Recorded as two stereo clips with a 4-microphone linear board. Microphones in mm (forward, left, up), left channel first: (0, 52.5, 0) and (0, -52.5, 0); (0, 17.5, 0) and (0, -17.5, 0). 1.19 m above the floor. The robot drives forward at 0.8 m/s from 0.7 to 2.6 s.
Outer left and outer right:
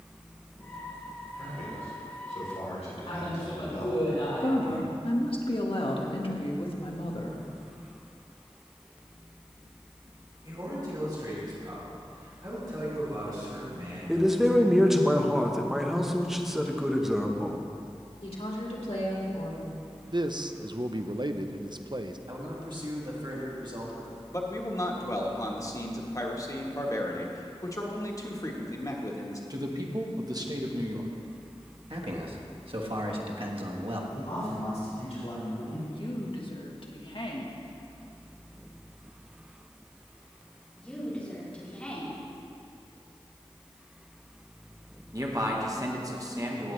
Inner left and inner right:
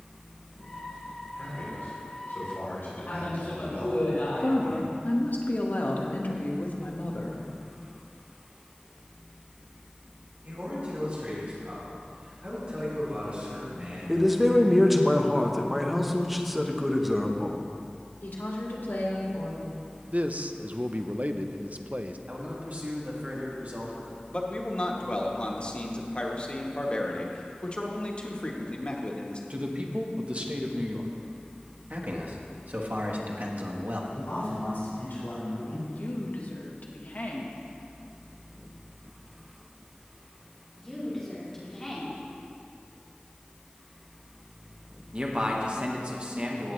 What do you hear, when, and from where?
1.4 s a man speaking: 85° left, 3 m; by 4.0 s 80° left, 3 m
3.0 s a man speaking: 75° left (ahead or behind), 3.5 m
4.4 s a woman speaking: 55° left (ahead or behind), 1.4 m
10.4 s a man speaking: 40° right (ahead or behind), 4 m
14.1 s a man speaking: 5° right (ahead or behind), 1.0 m
18.2 s a woman speaking: 70° left (ahead or behind), 2 m
20.1 s a man speaking: 45° right (ahead or behind), 0.5 m
22.3 s a man speaking: 45° right (ahead or behind), 1.9 m
24.3 s a man speaking: 30° left (ahead or behind), 1.2 m
29.5 s a man speaking: 35° right (ahead or behind), 1.2 m
31.9 s a man speaking: 55° right (ahead or behind), 1.4 m
34.1 s a man speaking: 80° left, 3.5 m
35.9 s a woman speaking: 50° left (ahead or behind), 1.4 m
40.8 s a woman speaking: 10° left (ahead or behind), 3.5 m
45.1 s a man speaking: 35° right (ahead or behind), 1.2 m